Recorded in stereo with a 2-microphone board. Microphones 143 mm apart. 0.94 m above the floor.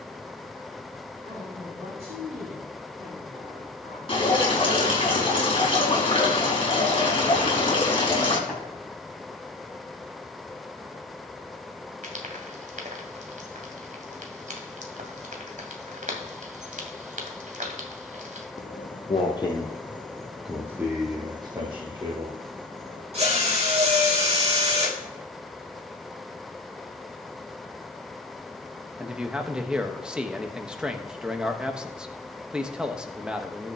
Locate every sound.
1.3 s a woman speaking: 50° right (ahead or behind), 5.5 m; by 4.0 s 40° right (ahead or behind), 4.5 m
4.1 s dripping: 40° left (ahead or behind), 3 m
8.5 s tapping: 10° left (ahead or behind), 5 m
12.0 s frying: 65° right (ahead or behind), 2.0 m
18.6 s footsteps: 55° left (ahead or behind), 2 m; by 23.0 s 50° right (ahead or behind), 4 m
23.1 s a drill: 50° right (ahead or behind), 2.5 m
29.0 s a man speaking: 5° right (ahead or behind), 1.2 m